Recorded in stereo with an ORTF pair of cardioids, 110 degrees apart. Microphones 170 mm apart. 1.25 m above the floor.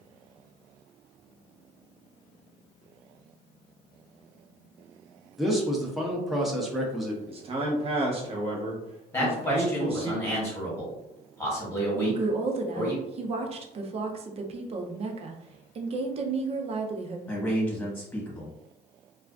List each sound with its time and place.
5.4 s a man speaking: straight ahead, 0.6 m
7.3 s a man speaking: 35° right, 1.0 m
9.1 s a man speaking: 15° left, 1.3 m
11.9 s a woman speaking: 35° right, 0.5 m
17.3 s a man speaking: 10° left, 1.3 m